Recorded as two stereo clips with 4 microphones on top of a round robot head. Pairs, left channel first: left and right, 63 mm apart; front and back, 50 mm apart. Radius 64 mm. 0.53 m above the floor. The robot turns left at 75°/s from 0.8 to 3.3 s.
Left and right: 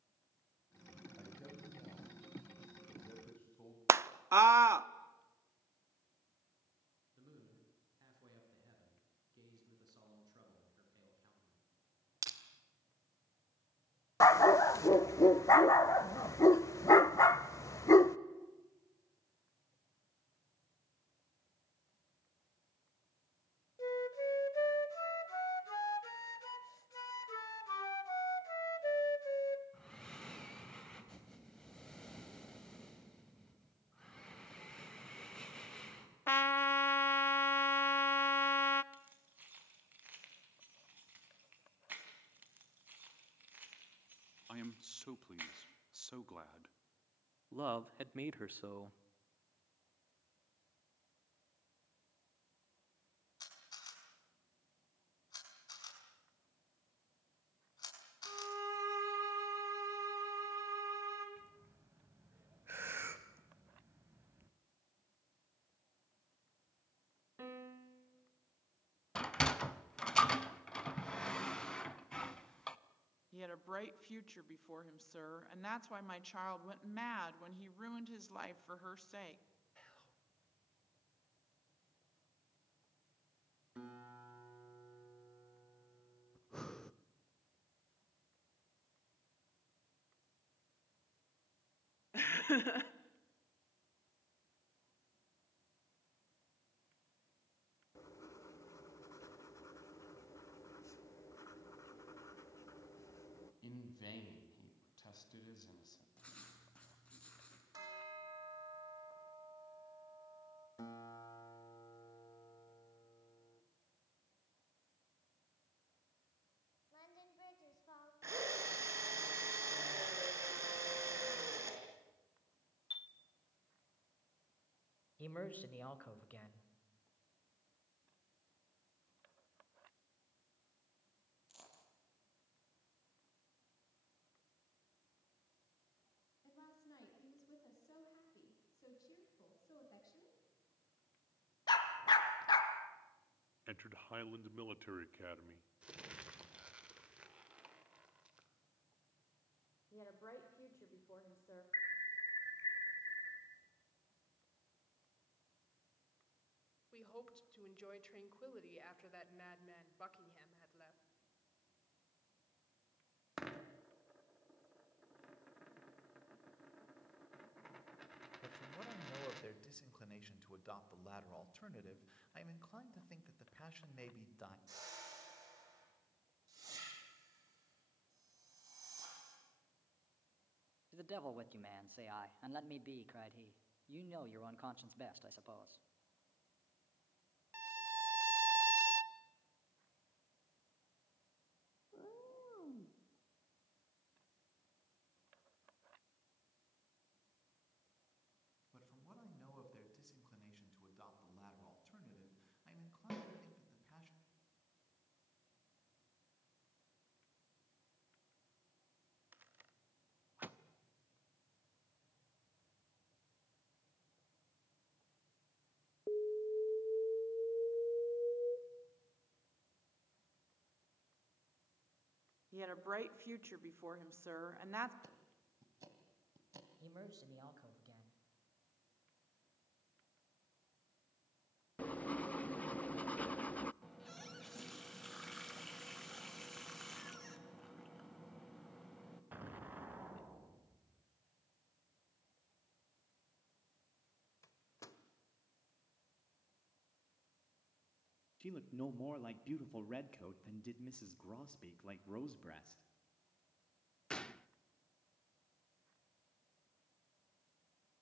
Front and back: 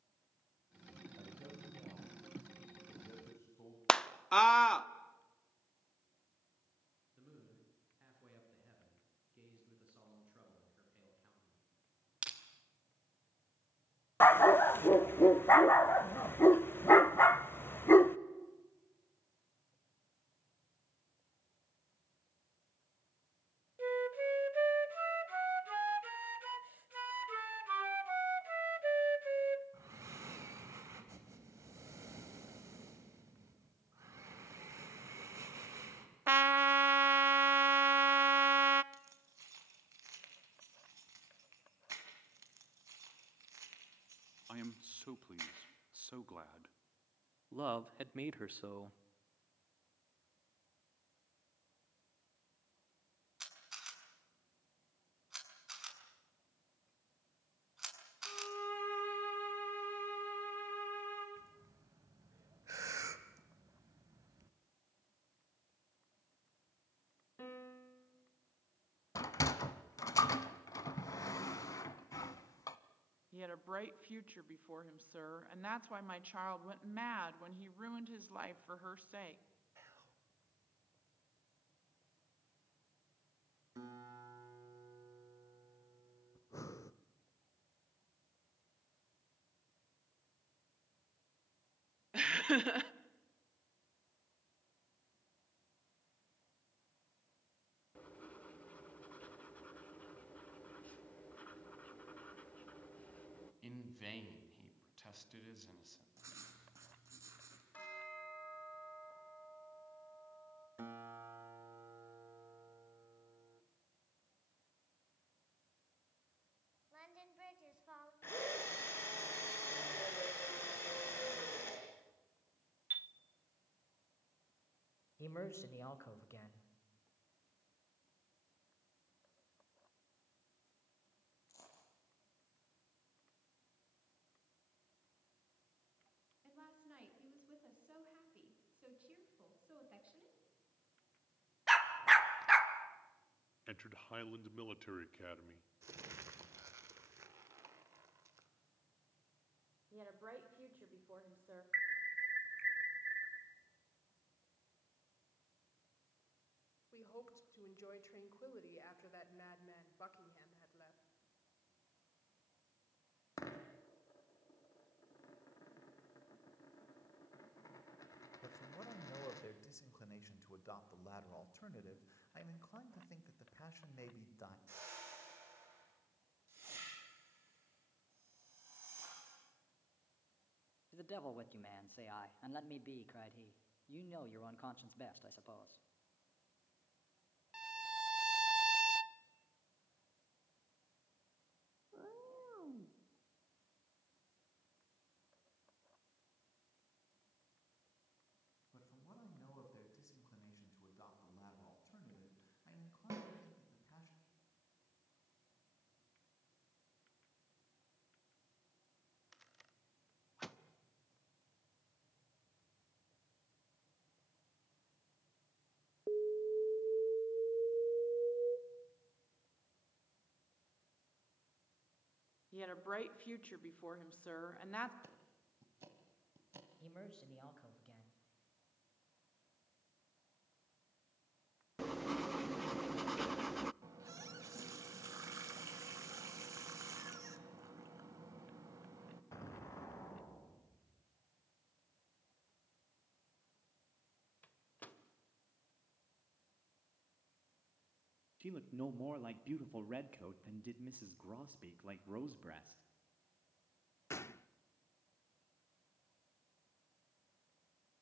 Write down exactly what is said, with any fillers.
Ah! The moon, halfway up the heaven, gazed with a solemn trouble in her pale countenance. I am so pleased, so glad. Love had made her so. He had a bright future before him, sir, and that's why my child went mad when he ruined his life for her sake. In vain he protested his innocence. London Bridge is falling. He emerged in the alcove again. And last night he was with us so happy, so cheerful, so affectionate. Entered Highland Military Academy. He had a bright future before him, sir. We hoped to enjoy tranquility after that madman Buckingham had left. But from what I know of their disinclination to adopt the latter alternative, I am inclined to think that the passion may be dying. To the devil with you, man, say I, and let me be, cried he. You know your own conscience best, I suppose. But from what I know of their disinclination to adopt the latter alternative, I am inclined to think that the passion... He had a bright future before him, sir, and that's... He emerged in the alcove again. She looked no more like beautiful Redcoat than did Missus Grosbeak like Rosebreast.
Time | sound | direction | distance
1.2 | a man speaking | 175° right | 4.5 m
3.9 | a scream | 70° right | 0.9 m
7.1 | a man speaking | 110° right | 7.5 m
12.2 | crushing | 110° right | 2.5 m
14.2 | a dog barking | 50° left | 0.6 m
23.8 | a flute | 125° left | 1.3 m
29.7 | breathing | 170° left | 3.5 m
36.3 | a trumpet | 145° left | 0.5 m
38.9 | keys jangling | 155° right | 3.5 m
44.5 | a man speaking | 160° right | 0.9 m
47.5 | a man speaking | 135° right | 0.8 m
53.4 | a camera shutter | 100° left | 6.5 m
58.2 | a violin | 55° right | 5 m
61.4 | breathing | 150° right | 1.4 m
67.4 | a piano | 40° right | 2.5 m
69.2 | a sliding door | 10° left | 1.0 m
73.3 | a woman speaking | 170° left | 1.2 m
79.8 | whispering | 165° left | 2 m
83.8 | a guitar | 165° right | 4.5 m
86.3 | breathing | 10° left | 0.8 m
92.1 | laughter | 120° left | 1.2 m
98.0 | writing | 60° left | 1.8 m
103.6 | a man speaking | 90° left | 4 m
106.2 | writing | 165° left | 5.5 m
107.7 | a bell | 65° right | 6.5 m
110.8 | a guitar | 135° left | 0.9 m
116.9 | singing | 110° left | 2.5 m
118.2 | a drill | 45° right | 6 m
122.9 | a chime | 130° left | 0.5 m
125.2 | a man speaking | 25° left | 3 m
131.5 | a dropped coin | 5° right | 9 m
136.4 | a woman speaking | 120° left | 7 m
141.7 | a dog barking | 95° left | 2.5 m
143.7 | a man speaking | 55° right | 1.0 m
145.8 | crumpling | 165° right | 2.5 m
149.9 | a woman speaking | 135° left | 2.5 m
151.7 | an alarm | 105° left | 6 m
156.9 | a woman speaking | 15° left | 3 m
163.4 | a dropped coin | 5° right | 2.5 m
168.4 | a man speaking | 15° left | 2.5 m
174.7 | a whoosh | 125° right | 7 m
180.9 | a man speaking | 35° right | 1.1 m
187.5 | a violin | 110° right | 0.6 m
191.9 | a cat meowing | 135° left | 1.3 m
198.7 | a man speaking | 5° left | 6 m
203.1 | a snare drum | 175° left | 5.5 m
209.3 | a rattle | 80° right | 1.3 m
216.1 | an alarm | 135° left | 1.0 m
222.5 | a woman speaking | 55° right | 1.7 m
225.0 | ticking | 135° right | 2.5 m
226.8 | a man speaking | 75° right | 3 m
231.8 | writing | 90° left | 0.5 m
233.8 | a running tap | 175° left | 2 m
239.3 | an explosion | 30° right | 3.5 m
244.4 | a microwave | 60° left | 1.8 m
248.4 | a man speaking | 150° left | 1.3 m
254.1 | a gunshot | 15° left | 0.7 m